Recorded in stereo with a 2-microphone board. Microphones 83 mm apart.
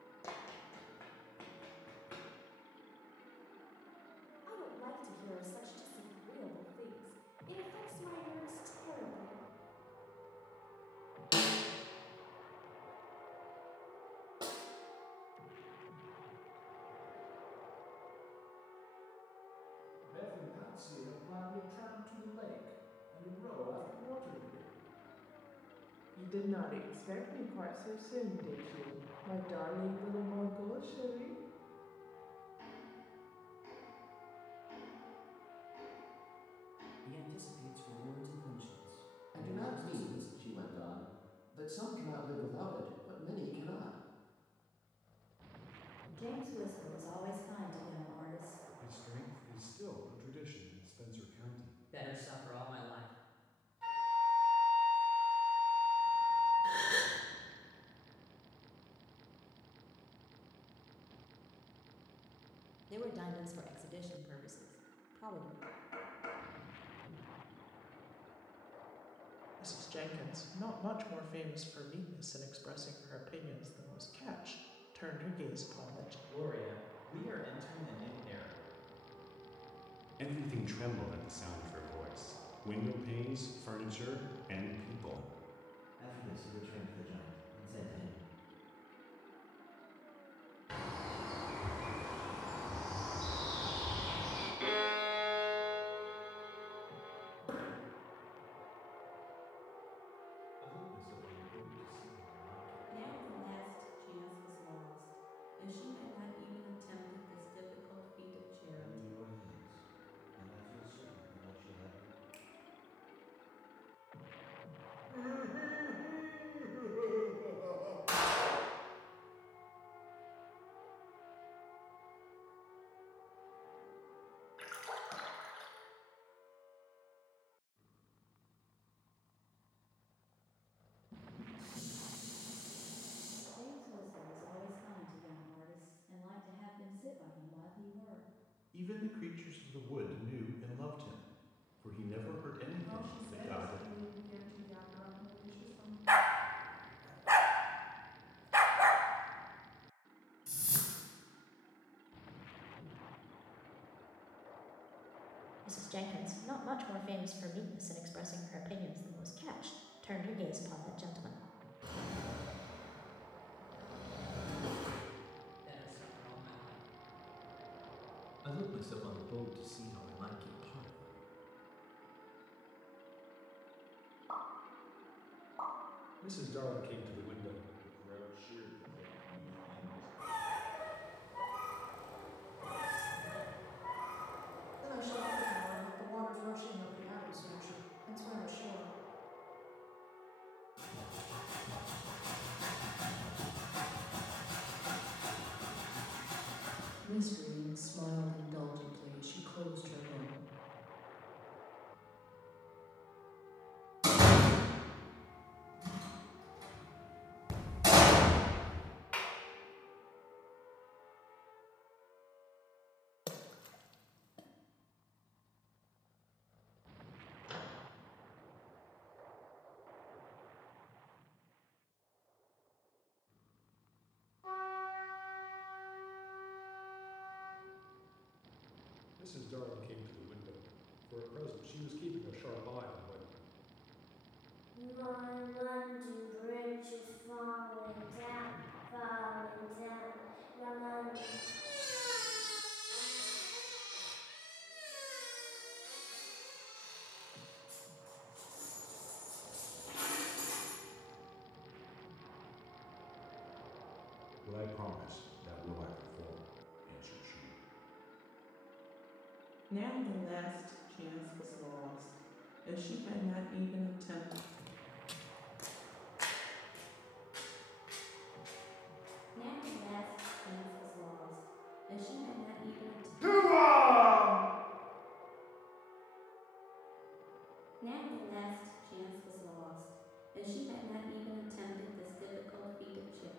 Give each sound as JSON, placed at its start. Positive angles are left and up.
{"t": 0.2, "sound": "running footsteps", "side_deg": 30, "distance_m": 1.2}
{"t": 4.5, "sound": "a woman speaking", "side_deg": 45, "distance_m": 1.1}
{"t": 11.3, "sound": "a snare drum", "side_deg": 75, "distance_m": 1.0}
{"t": 14.4, "sound": "a snare drum", "side_deg": -65, "distance_m": 0.8}
{"t": 20.0, "sound": "a man speaking", "side_deg": 30, "distance_m": 3.0}
{"t": 26.2, "sound": "a woman speaking", "side_deg": 20, "distance_m": 0.8}
{"t": 32.6, "sound": "ticking", "side_deg": -25, "distance_m": 1.5}
{"t": 37.0, "sound": "a man speaking", "side_deg": 20, "distance_m": 1.0}
{"t": 39.3, "sound": "a man speaking", "side_deg": 65, "distance_m": 2.0}
{"t": 46.2, "sound": "a woman speaking", "side_deg": 25, "distance_m": 1.4}
{"t": 48.8, "sound": "a man speaking", "side_deg": -15, "distance_m": 1.2}
{"t": 51.9, "sound": "a man speaking", "side_deg": 25, "distance_m": 1.0}
{"t": 53.8, "sound": "a flute", "side_deg": -15, "distance_m": 1.3}
{"t": 56.6, "sound": "a gasp", "side_deg": 15, "distance_m": 0.9}
{"t": 62.9, "sound": "a woman speaking", "side_deg": 0, "distance_m": 0.8}
{"t": 65.6, "sound": "knocking", "side_deg": 55, "distance_m": 1.6}
{"t": 69.6, "sound": "a woman speaking", "side_deg": 5, "distance_m": 0.8}
{"t": 76.3, "sound": "a man speaking", "side_deg": 10, "distance_m": 1.6}
{"t": 80.2, "sound": "a man speaking", "side_deg": -5, "distance_m": 0.8}
{"t": 86.0, "sound": "a man speaking", "side_deg": 25, "distance_m": 3.0}
{"t": 90.7, "sound": "a bird", "side_deg": 5, "distance_m": 1.7}
{"t": 94.6, "sound": "a violin", "side_deg": -15, "distance_m": 0.6}
{"t": 97.5, "sound": "a dropped coin", "side_deg": 85, "distance_m": 1.9}
{"t": 100.6, "sound": "a man speaking", "side_deg": 20, "distance_m": 1.6}
{"t": 102.9, "sound": "a woman speaking", "side_deg": 25, "distance_m": 1.4}
{"t": 108.7, "sound": "a man speaking", "side_deg": 15, "distance_m": 1.6}
{"t": 112.3, "sound": "a finger snap", "side_deg": 0, "distance_m": 1.1}
{"t": 115.1, "sound": "laughter", "side_deg": -25, "distance_m": 1.4}
{"t": 118.1, "sound": "a gunshot", "side_deg": -25, "distance_m": 1.9}
{"t": 124.6, "sound": "a splash", "side_deg": 5, "distance_m": 1.2}
{"t": 131.1, "sound": "dishes clattering", "side_deg": 0, "distance_m": 2.0}
{"t": 133.5, "sound": "a woman speaking", "side_deg": 20, "distance_m": 3.0}
{"t": 138.7, "sound": "a man speaking", "side_deg": -5, "distance_m": 1.0}
{"t": 142.8, "sound": "a woman speaking", "side_deg": -25, "distance_m": 2.0}
{"t": 146.1, "sound": "a dog barking", "side_deg": -35, "distance_m": 0.6}
{"t": 150.5, "sound": "a whoosh", "side_deg": -5, "distance_m": 1.3}
{"t": 155.7, "sound": "a woman speaking", "side_deg": -10, "distance_m": 0.9}
{"t": 161.8, "sound": "a drawer", "side_deg": -65, "distance_m": 2.0}
{"t": 165.7, "sound": "a man speaking", "side_deg": 30, "distance_m": 1.5}
{"t": 168.4, "sound": "a man speaking", "side_deg": 0, "distance_m": 1.4}
{"t": 174.3, "sound": "a pop", "side_deg": -15, "distance_m": 1.5}
{"t": 176.2, "sound": "a man speaking", "side_deg": 10, "distance_m": 1.1}
{"t": 177.8, "sound": "a man speaking", "side_deg": 25, "distance_m": 3.0}
{"t": 180.2, "sound": "a squeak", "side_deg": 30, "distance_m": 1.8}
{"t": 184.8, "sound": "a woman speaking", "side_deg": -40, "distance_m": 1.4}
{"t": 190.8, "sound": "sawing", "side_deg": 75, "distance_m": 1.8}
{"t": 197.0, "sound": "a woman speaking", "side_deg": -35, "distance_m": 1.3}
{"t": 204.0, "sound": "a door slam", "side_deg": -50, "distance_m": 2.5}
{"t": 209.1, "sound": "a clap", "side_deg": 15, "distance_m": 0.6}
{"t": 213.3, "sound": "a splash", "side_deg": 75, "distance_m": 0.5}
{"t": 217.4, "sound": "a microwave", "side_deg": -15, "distance_m": 0.8}
{"t": 224.4, "sound": "a trumpet", "side_deg": 60, "distance_m": 1.6}
{"t": 229.2, "sound": "a man speaking", "side_deg": 10, "distance_m": 1.2}
{"t": 234.8, "sound": "singing", "side_deg": 55, "distance_m": 3.0}
{"t": 241.2, "sound": "a squeak", "side_deg": -65, "distance_m": 1.1}
{"t": 244.2, "sound": "a squeak", "side_deg": 20, "distance_m": 1.3}
{"t": 247.7, "sound": "a dropped coin", "side_deg": 65, "distance_m": 3.0}
{"t": 254.4, "sound": "a man speaking", "side_deg": -40, "distance_m": 1.1}
{"t": 259.7, "sound": "a woman speaking", "side_deg": 15, "distance_m": 0.8}
{"t": 264.3, "sound": "footsteps", "side_deg": -50, "distance_m": 0.6}
{"t": 269.4, "sound": "a woman speaking", "side_deg": 0, "distance_m": 1.6}
{"t": 273.2, "sound": "a shout", "side_deg": 15, "distance_m": 1.3}
{"t": 277.8, "sound": "a woman speaking", "side_deg": -30, "distance_m": 1.0}